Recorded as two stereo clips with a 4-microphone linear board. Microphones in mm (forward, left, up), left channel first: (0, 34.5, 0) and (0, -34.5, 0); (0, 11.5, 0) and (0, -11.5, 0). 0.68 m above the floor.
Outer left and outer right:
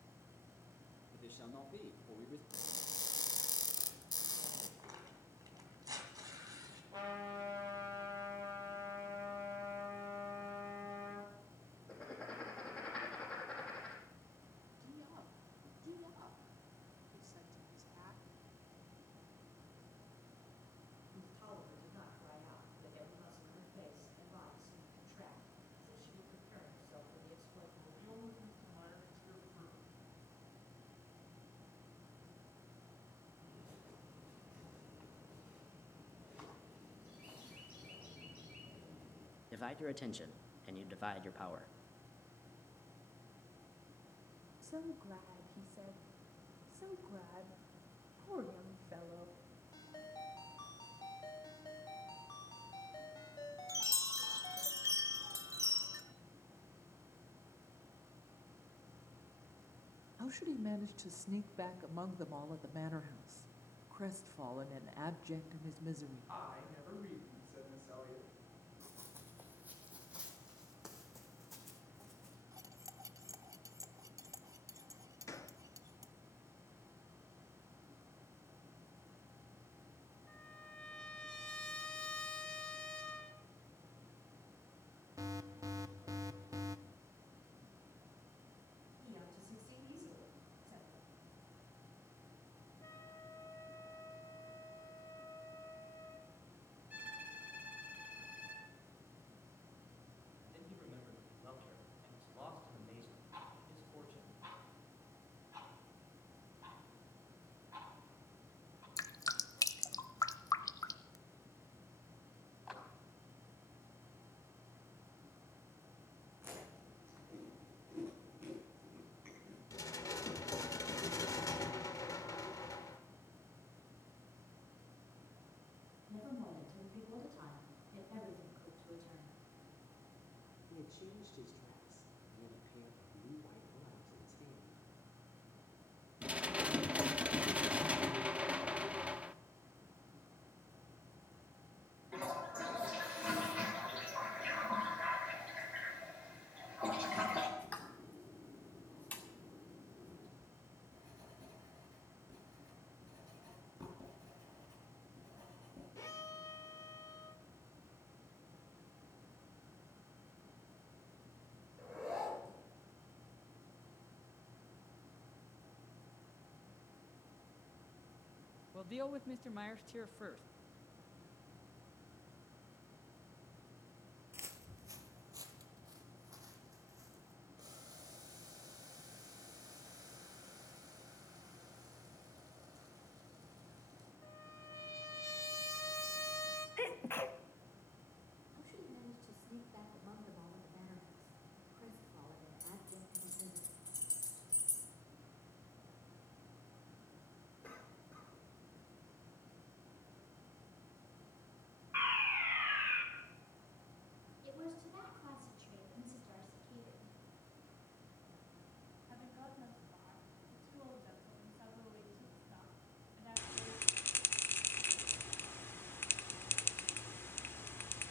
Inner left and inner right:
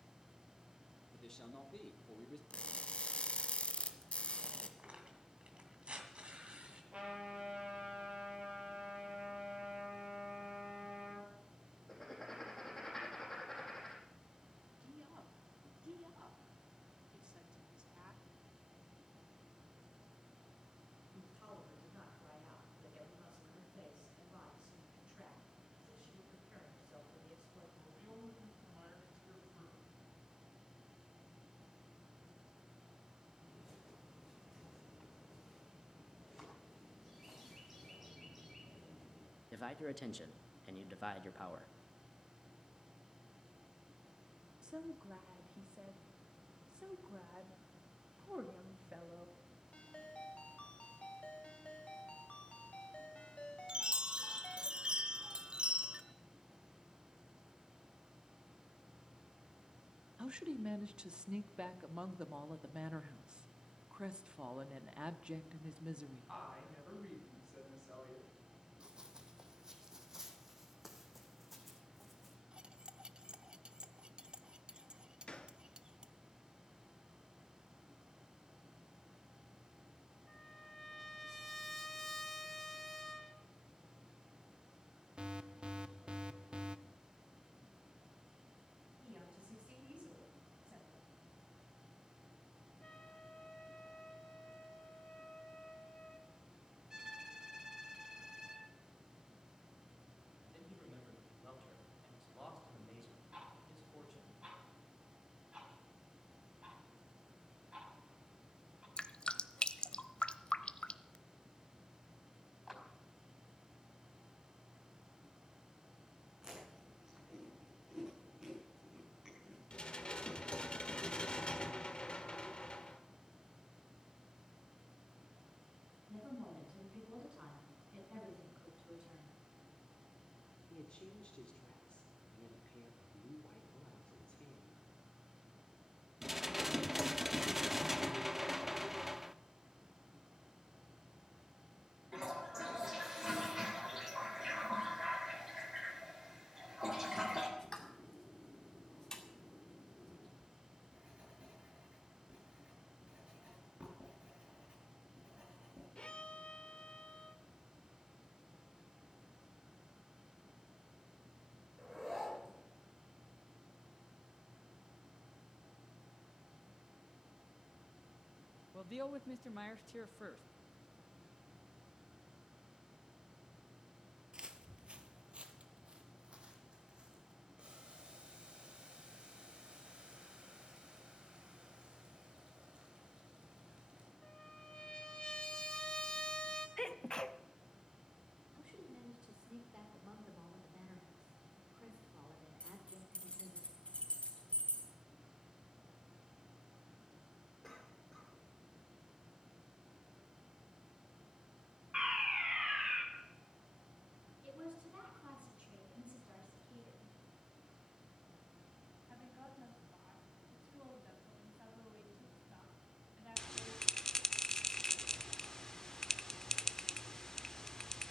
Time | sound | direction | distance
1.1 | a man speaking | 25° left (ahead or behind) | 1.3 m
2.5 | crushing | 80° left | 1.4 m
4.8 | tearing paper | 65° right (ahead or behind) | 2.5 m
6.9 | a trumpet | 70° right (ahead or behind) | 6 m
11.9 | writing | 15° left (ahead or behind) | 4 m
14.8 | a woman speaking | 55° right (ahead or behind) | 1.7 m
21.1 | a man speaking | 60° right (ahead or behind) | 7 m
27.8 | a man speaking | 75° right (ahead or behind) | 6 m
33.4 | a bird | 20° right (ahead or behind) | 6.5 m
39.5 | a man speaking | centre (ahead or behind) | 0.9 m
44.6 | a woman speaking | 50° right (ahead or behind) | 1.1 m
49.7 | a ringtone | 75° left (ahead or behind) | 1.7 m
53.7 | a chime | 50° right (ahead or behind) | 1.2 m
60.2 | a woman speaking | 50° right (ahead or behind) | 0.7 m
66.3 | a woman speaking | 30° right (ahead or behind) | 5.5 m
68.8 | running footsteps | 40° right (ahead or behind) | 1.9 m
72.5 | cutlery clinking | 50° right (ahead or behind) | 0.7 m
75.3 | a gunshot | 50° left (ahead or behind) | 0.8 m
80.3 | a trumpet | 10° left (ahead or behind) | 2.0 m
85.2 | an alarm | 55° right (ahead or behind) | 0.7 m
89.0 | a woman speaking | 70° right (ahead or behind) | 6 m
92.8 | a flute | 50° left (ahead or behind) | 1.9 m
96.9 | a violin | 25° right (ahead or behind) | 6.5 m
100.4 | a man speaking | 20° right (ahead or behind) | 4.5 m
103.3 | ticking | 50° right (ahead or behind) | 5 m
109.0 | dripping | 55° left (ahead or behind) | 0.7 m
112.7 | a clap | 5° right (ahead or behind) | 4.5 m
116.4 | chewing | 35° right (ahead or behind) | 7 m
119.7 | dishes clattering | 55° left (ahead or behind) | 1.5 m
126.1 | a woman speaking | 55° right (ahead or behind) | 6.5 m
130.7 | a woman speaking | 65° left (ahead or behind) | 1.6 m
136.2 | dishes clattering | 15° right (ahead or behind) | 0.5 m
142.1 | a toilet flushing | 20° right (ahead or behind) | 3.5 m
147.6 | a pop | 25° left (ahead or behind) | 2 m
150.4 | writing | 75° right (ahead or behind) | 8 m
155.9 | a violin | 55° left (ahead or behind) | 0.8 m
161.8 | a zipper | 10° right (ahead or behind) | 8.5 m
168.7 | a man speaking | 5° right (ahead or behind) | 0.5 m
174.3 | footsteps | 40° right (ahead or behind) | 0.9 m
177.6 | boiling | 65° right (ahead or behind) | 3 m
184.2 | a trumpet | 45° left (ahead or behind) | 3 m
186.8 | a sneeze | 35° left (ahead or behind) | 0.8 m
188.5 | a woman speaking | 55° right (ahead or behind) | 2.5 m
192.6 | keys jangling | 70° left (ahead or behind) | 3 m
197.6 | a cough | 20° left (ahead or behind) | 3.5 m
201.9 | a fire alarm | 40° right (ahead or behind) | 3 m
204.4 | a woman speaking | 85° right | 6 m
209.1 | a woman speaking | 60° right (ahead or behind) | 4.5 m
213.4 | a bell | 30° left (ahead or behind) | 0.6 m